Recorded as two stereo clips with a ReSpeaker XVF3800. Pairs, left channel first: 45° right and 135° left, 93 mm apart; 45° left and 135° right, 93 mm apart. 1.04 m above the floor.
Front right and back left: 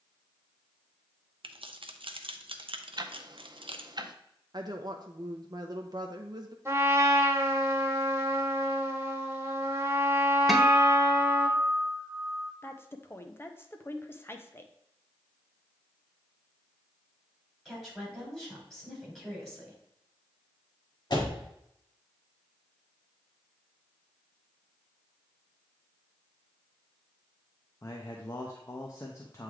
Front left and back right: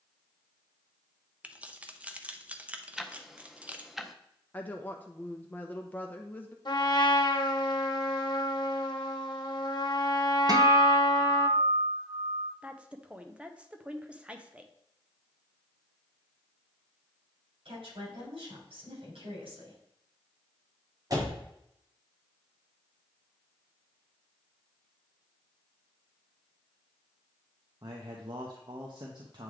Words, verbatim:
I don't want to lose my little brother who is That's the point. That's the point precisely. Ketch went down the shelf, sniffing curiously. I had lost all sense of time.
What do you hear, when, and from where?
1.4 s keys jangling: 150° left, 0.6 m
3.0 s ticking: 140° left, 0.5 m
4.5 s a woman speaking: 110° left, 0.5 m
6.7 s a trumpet: 75° left, 1.1 m
10.5 s a guitar: 135° right, 0.7 m
12.6 s a woman speaking: 70° right, 0.6 m
17.6 s a woman speaking: 130° right, 3.5 m
21.1 s a door slam: 85° right, 1.4 m
27.8 s a man speaking: 100° right, 0.8 m